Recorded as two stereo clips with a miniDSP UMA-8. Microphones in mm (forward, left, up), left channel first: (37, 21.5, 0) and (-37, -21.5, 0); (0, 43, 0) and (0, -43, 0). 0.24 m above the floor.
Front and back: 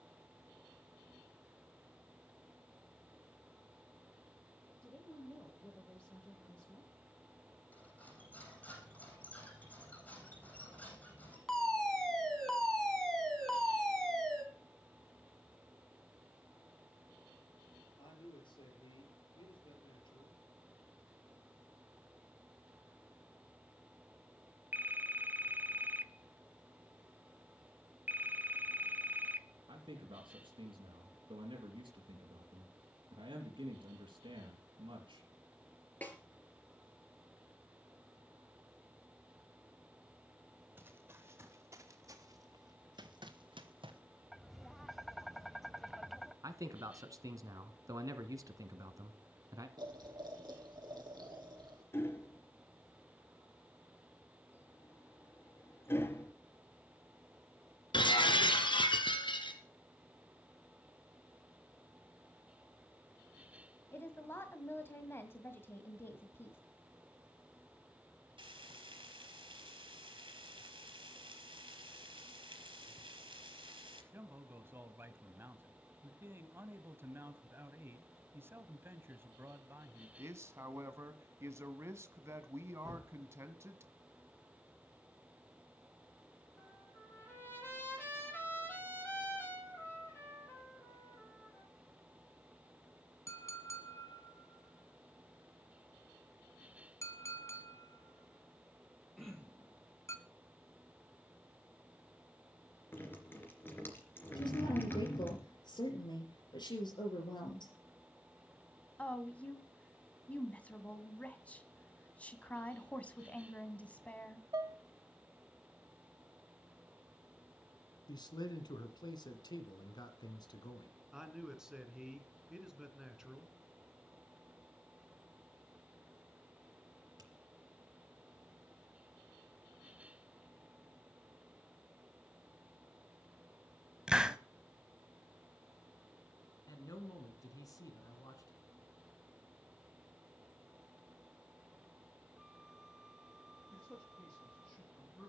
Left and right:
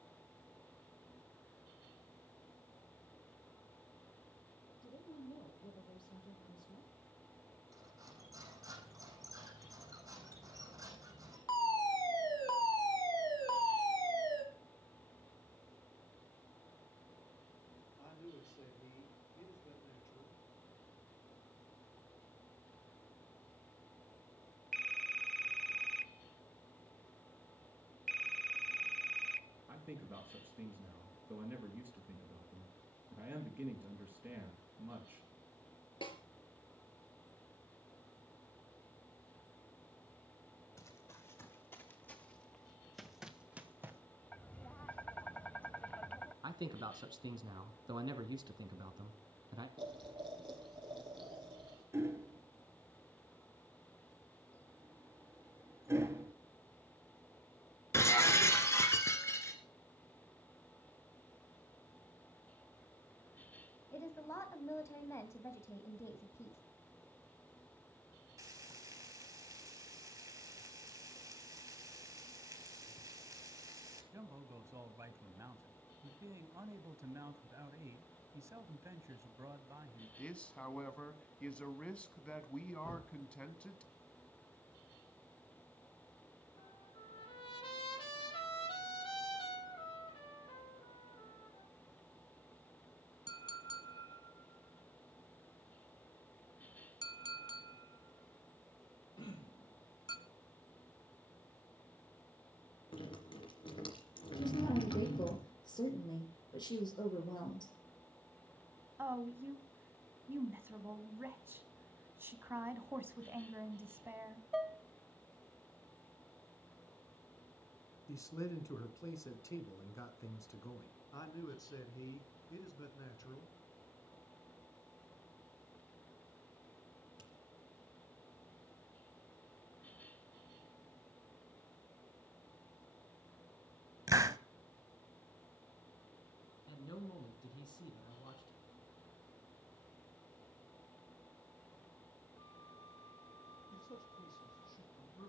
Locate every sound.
4.8 s a woman speaking: 110° left, 7.5 m
7.7 s cutlery clinking: 40° right, 7 m
11.5 s a fire alarm: 115° left, 3.5 m
18.0 s a man speaking: 35° left, 4.5 m
24.7 s a phone ringing: 170° left, 0.9 m
29.7 s a man speaking: 150° right, 3 m
36.0 s a snare drum: 100° left, 3.5 m
40.8 s running footsteps: 145° left, 4 m; by 44.0 s 150° right, 2 m
44.3 s tapping: 120° left, 0.5 m
46.4 s a man speaking: 110° right, 2.0 m
49.8 s boiling: 110° right, 3 m
51.9 s hammering: 30° right, 1.1 m
57.9 s breaking glass: 35° left, 2 m
63.9 s a woman speaking: 70° left, 1.5 m
68.4 s frying: 140° right, 3.5 m
74.1 s a man speaking: 110° right, 1.1 m
80.2 s a man speaking: 165° left, 1.6 m
82.8 s a gunshot: 75° left, 6.5 m
86.6 s a trumpet: 90° left, 8 m
93.3 s a clink: 75° left, 1.5 m
99.2 s throat clearing: 120° left, 5 m
102.9 s dripping: 95° left, 3 m
104.4 s a woman speaking: 60° left, 4.5 m
109.0 s a woman speaking: 35° right, 1.6 m
114.5 s dishes clattering: 170° right, 1.1 m
118.1 s a man speaking: 45° left, 2 m
121.1 s a man speaking: 130° left, 2.5 m
127.2 s a finger snap: 110° right, 4.5 m
134.1 s a hiss: 75° right, 0.8 m
136.7 s a man speaking: 70° left, 3 m
142.4 s a flute: 120° left, 1.0 m
143.7 s a man speaking: 110° left, 8 m